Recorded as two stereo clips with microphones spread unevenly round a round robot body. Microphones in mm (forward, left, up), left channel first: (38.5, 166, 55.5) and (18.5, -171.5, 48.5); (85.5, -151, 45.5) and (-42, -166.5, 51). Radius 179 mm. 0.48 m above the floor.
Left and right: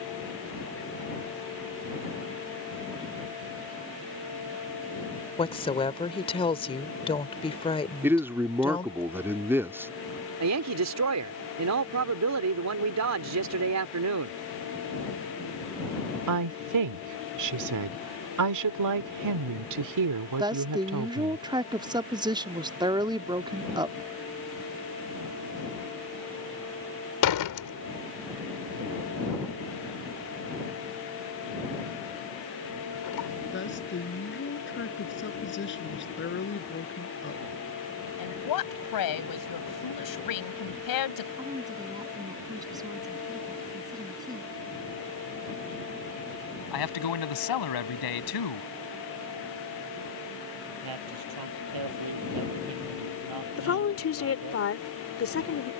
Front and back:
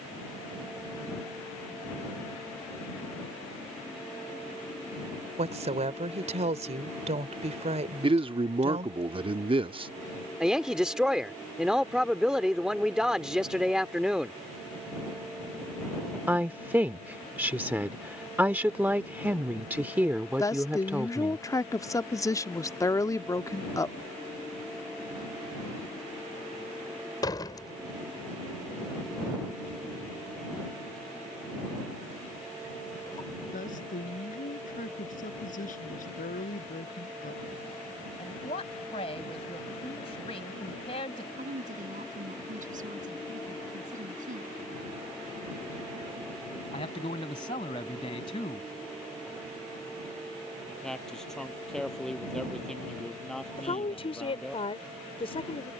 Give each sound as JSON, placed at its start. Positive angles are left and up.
{"t": 5.4, "sound": "a woman speaking", "azimuth_deg": 160}
{"t": 8.0, "sound": "a man speaking", "azimuth_deg": -170}
{"t": 10.4, "sound": "a woman speaking", "azimuth_deg": -90}
{"t": 16.3, "sound": "a woman speaking", "azimuth_deg": -95}
{"t": 20.4, "sound": "a woman speaking", "azimuth_deg": -30}
{"t": 27.2, "sound": "a door slam", "azimuth_deg": 70}
{"t": 33.5, "sound": "a woman speaking", "azimuth_deg": 30}
{"t": 38.2, "sound": "a woman speaking", "azimuth_deg": 70}
{"t": 41.4, "sound": "a woman speaking", "azimuth_deg": -175}
{"t": 46.7, "sound": "a man speaking", "azimuth_deg": 70}
{"t": 50.7, "sound": "a man speaking", "azimuth_deg": -80}
{"t": 53.6, "sound": "a woman speaking", "azimuth_deg": 45}